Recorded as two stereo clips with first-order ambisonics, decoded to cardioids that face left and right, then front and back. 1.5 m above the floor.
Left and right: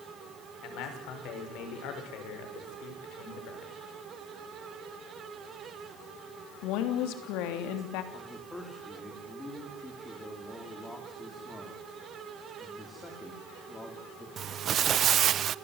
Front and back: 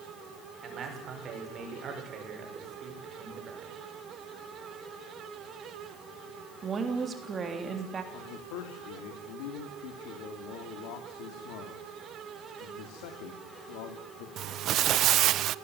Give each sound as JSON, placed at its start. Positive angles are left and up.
{"t": 0.6, "sound": "a man speaking", "azimuth_deg": 120, "distance_m": 6.5}
{"t": 6.6, "sound": "a woman speaking", "azimuth_deg": 115, "distance_m": 3.0}
{"t": 8.1, "sound": "a man speaking", "azimuth_deg": 10, "distance_m": 3.0}
{"t": 14.4, "sound": "crumpling", "azimuth_deg": -140, "distance_m": 0.5}